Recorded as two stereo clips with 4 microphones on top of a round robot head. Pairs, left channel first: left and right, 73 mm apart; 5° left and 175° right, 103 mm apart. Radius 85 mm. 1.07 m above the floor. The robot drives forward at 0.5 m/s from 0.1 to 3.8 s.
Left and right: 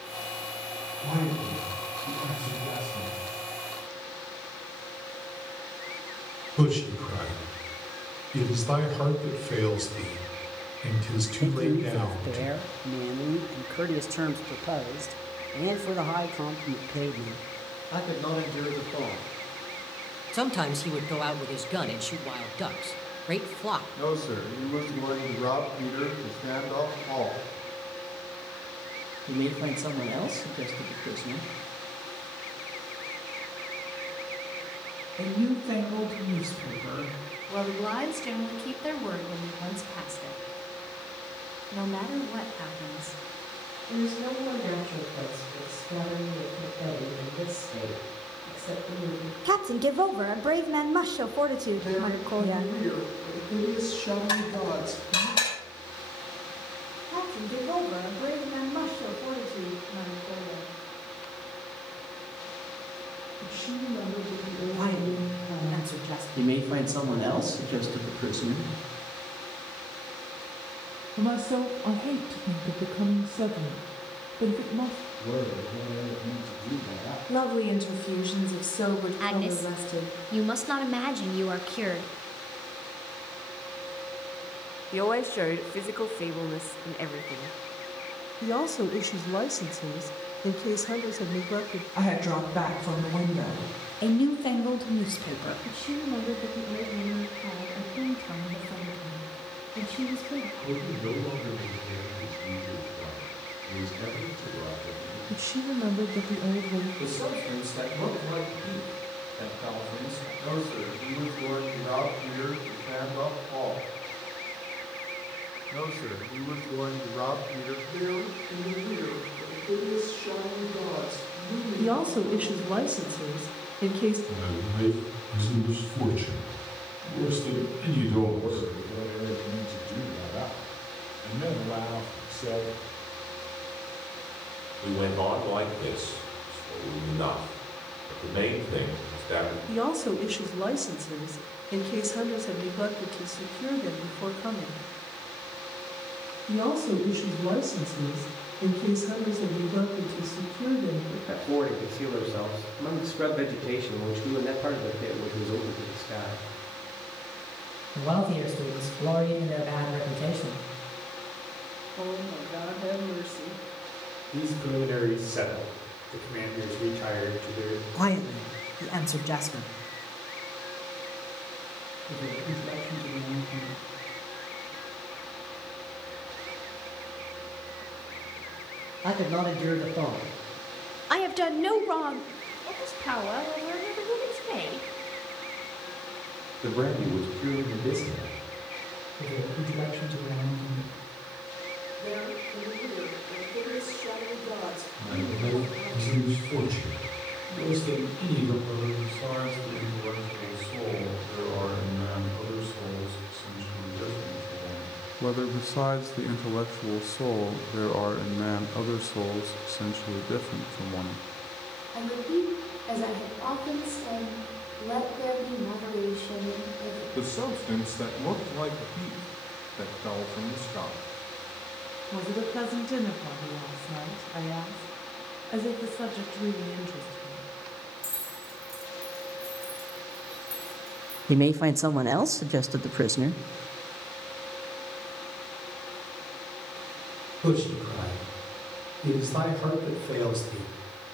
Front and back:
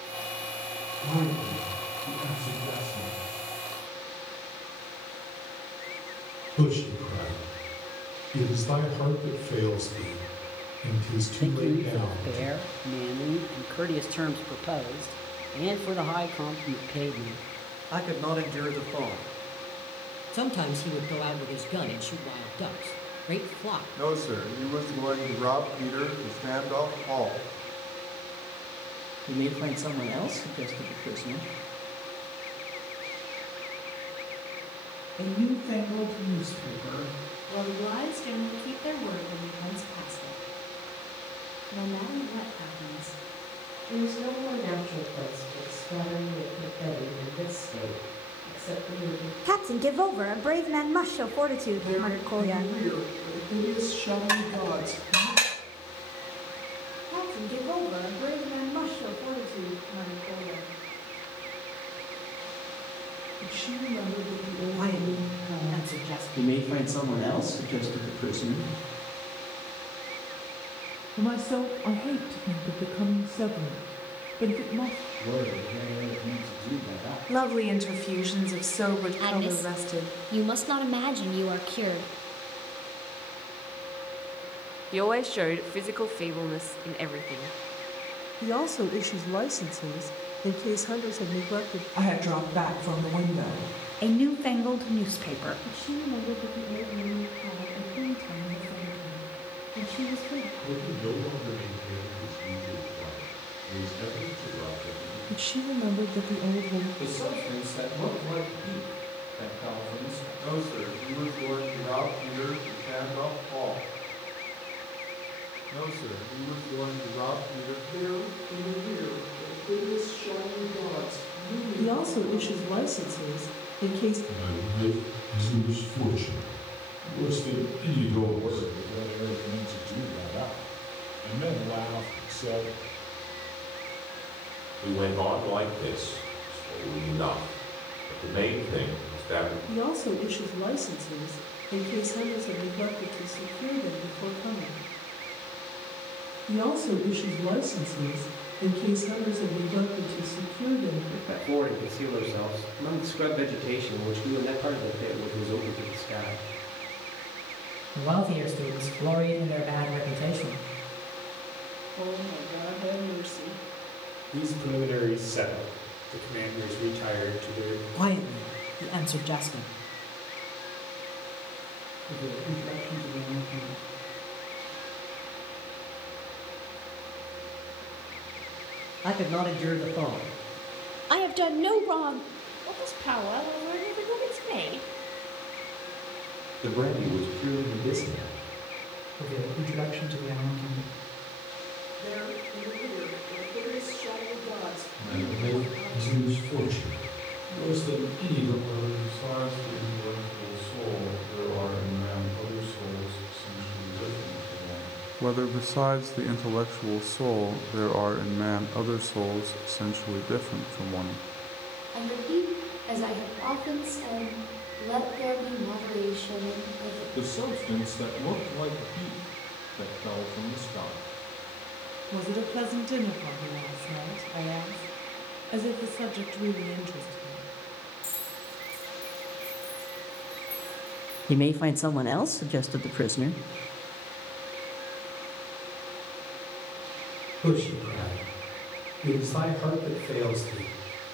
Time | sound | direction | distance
1.0 | a man speaking | 60° right | 7 m
6.6 | a man speaking | 5° right | 3.5 m
11.4 | a man speaking | 105° right | 0.8 m
17.9 | a man speaking | 115° left | 1.2 m
20.3 | a man speaking | straight ahead | 1.1 m
24.0 | a man speaking | 120° left | 2 m
29.3 | a woman speaking | 120° right | 1.3 m
35.2 | a woman speaking | 60° right | 2 m
37.5 | a woman speaking | 5° left | 2 m
43.9 | a woman speaking | 75° right | 5.5 m
49.5 | a woman speaking | 115° right | 0.8 m
51.8 | a woman speaking | 175° left | 5.5 m
54.3 | dishes clattering | 115° left | 5 m
57.1 | a woman speaking | 130° right | 3 m
63.4 | a woman speaking | 140° left | 3 m
64.7 | a man speaking | 105° right | 4 m
66.3 | a woman speaking | 60° right | 3 m
71.2 | a woman speaking | 80° right | 1.0 m
75.2 | a man speaking | 135° left | 2 m
77.3 | a woman speaking | 90° left | 1.8 m
79.2 | a woman speaking | 170° right | 0.9 m
84.9 | a woman speaking | 100° left | 0.7 m
88.4 | a woman speaking | 60° left | 0.9 m
92.0 | a woman speaking | 175° right | 5 m
94.0 | a woman speaking | 80° left | 1.4 m
95.6 | a woman speaking | 5° left | 2.5 m
100.6 | a man speaking | 85° right | 7.5 m
105.3 | a woman speaking | 145° right | 1.1 m
107.0 | a man speaking | 65° right | 4.5 m
110.4 | a man speaking | 90° right | 5.5 m
115.7 | a man speaking | 15° left | 1.3 m
117.9 | a woman speaking | 70° right | 4 m
121.8 | a woman speaking | 15° right | 2 m
124.3 | a man speaking | 30° right | 8 m
128.3 | a man speaking | 165° right | 3 m
134.8 | a man speaking | 120° right | 3.5 m
139.7 | a woman speaking | 5° right | 2 m
146.5 | a woman speaking | 135° right | 3 m
151.1 | a man speaking | 170° right | 1.7 m
157.9 | a man speaking | 175° right | 5 m
162.0 | a woman speaking | 160° right | 1.7 m
164.3 | a man speaking | 160° right | 4 m
167.9 | a man speaking | 40° left | 1.4 m
172.1 | a man speaking | 70° right | 5.5 m
179.0 | a man speaking | 90° right | 1.3 m
181.1 | a woman speaking | 175° right | 0.8 m
182.7 | a woman speaking | 175° left | 1.2 m
186.6 | a man speaking | 155° right | 3 m
189.2 | a man speaking | 105° left | 4 m
192.0 | a woman speaking | 115° right | 4.5 m
195.0 | a man speaking | 80° right | 7.5 m
198.6 | a man speaking | 45° right | 7 m
205.2 | a man speaking | 125° left | 0.7 m
211.9 | a woman speaking | 150° left | 4 m
217.2 | a man speaking | 15° left | 2.0 m
222.1 | a woman speaking | 175° left | 1.2 m
228.0 | keys jangling | 40° right | 6.5 m
231.3 | a woman speaking | 60° right | 0.5 m
237.4 | a man speaking | 70° right | 4 m